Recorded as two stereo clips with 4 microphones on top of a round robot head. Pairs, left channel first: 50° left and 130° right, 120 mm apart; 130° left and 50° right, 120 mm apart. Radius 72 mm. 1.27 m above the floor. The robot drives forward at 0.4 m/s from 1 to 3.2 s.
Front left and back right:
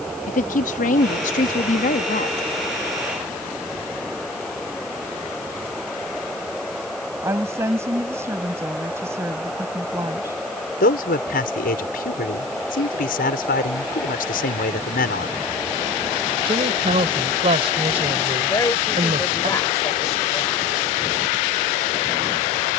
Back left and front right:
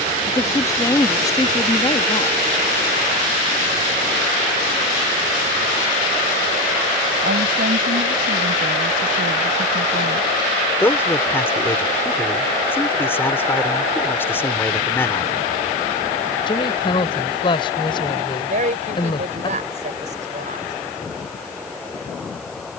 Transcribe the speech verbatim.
If it keeps raining, the streets will be very wet. All the friends from the receiving service prepared the picnic lunch. Those who had passed the age of puberty seemed to be satisfied in pretty much the same way that the men are. Jimmy Pendleton flushed miserably and looked fat.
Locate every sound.
0.3 s a woman speaking: 65° left; by 2.5 s 80° left
7.2 s a woman speaking: 60° right
10.8 s a man speaking: 55° left
16.5 s a woman speaking: 175° right
18.5 s a woman speaking: 20° right